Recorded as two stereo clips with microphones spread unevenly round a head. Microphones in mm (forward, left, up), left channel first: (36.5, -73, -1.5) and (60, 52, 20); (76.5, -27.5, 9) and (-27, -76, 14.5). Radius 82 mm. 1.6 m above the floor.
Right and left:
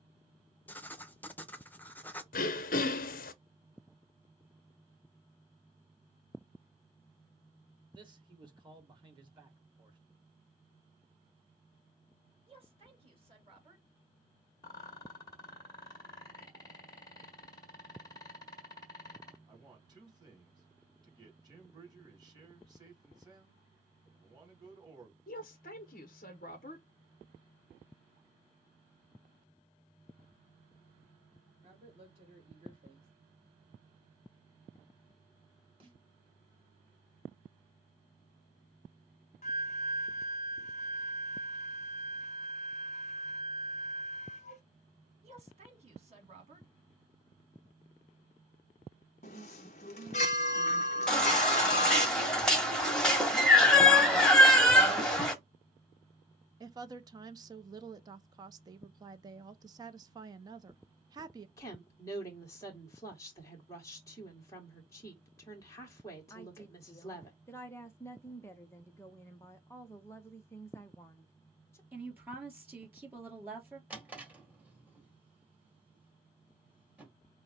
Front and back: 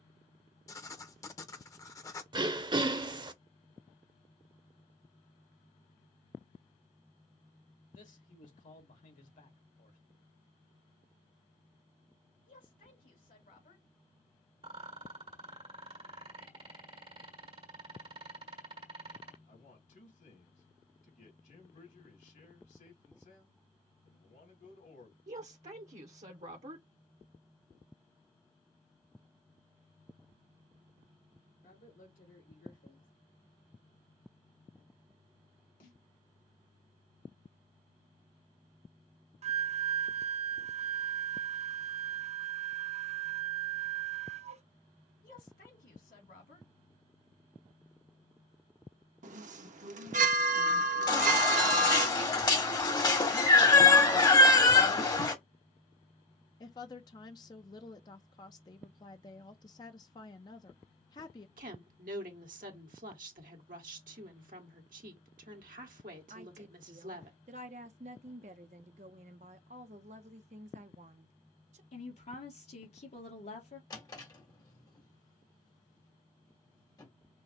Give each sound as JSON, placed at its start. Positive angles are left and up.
{"t": 0.7, "sound": "writing", "azimuth_deg": -20, "distance_m": 0.7}
{"t": 2.3, "sound": "throat clearing", "azimuth_deg": -115, "distance_m": 0.6}
{"t": 7.9, "sound": "a man speaking", "azimuth_deg": 25, "distance_m": 2.0}
{"t": 12.5, "sound": "a woman speaking", "azimuth_deg": 35, "distance_m": 3.5}
{"t": 14.6, "sound": "a rattle", "azimuth_deg": -170, "distance_m": 1.7}
{"t": 19.5, "sound": "a man speaking", "azimuth_deg": 20, "distance_m": 3.0}
{"t": 25.3, "sound": "a woman speaking", "azimuth_deg": -145, "distance_m": 0.8}
{"t": 31.6, "sound": "a woman speaking", "azimuth_deg": 40, "distance_m": 2.0}
{"t": 35.8, "sound": "a snare drum", "azimuth_deg": 30, "distance_m": 2.5}
{"t": 39.4, "sound": "a flute", "azimuth_deg": -150, "distance_m": 0.6}
{"t": 45.2, "sound": "a woman speaking", "azimuth_deg": 45, "distance_m": 2.0}
{"t": 49.2, "sound": "a chime", "azimuth_deg": -155, "distance_m": 0.7}
{"t": 51.1, "sound": "a baby crying", "azimuth_deg": -10, "distance_m": 1.3}
{"t": 56.6, "sound": "a woman speaking", "azimuth_deg": 65, "distance_m": 0.5}
{"t": 61.6, "sound": "a woman speaking", "azimuth_deg": -175, "distance_m": 1.4}
{"t": 66.3, "sound": "a woman speaking", "azimuth_deg": 180, "distance_m": 0.6}
{"t": 71.9, "sound": "a woman speaking", "azimuth_deg": 5, "distance_m": 3.0}
{"t": 73.9, "sound": "a drawer", "azimuth_deg": 35, "distance_m": 1.5}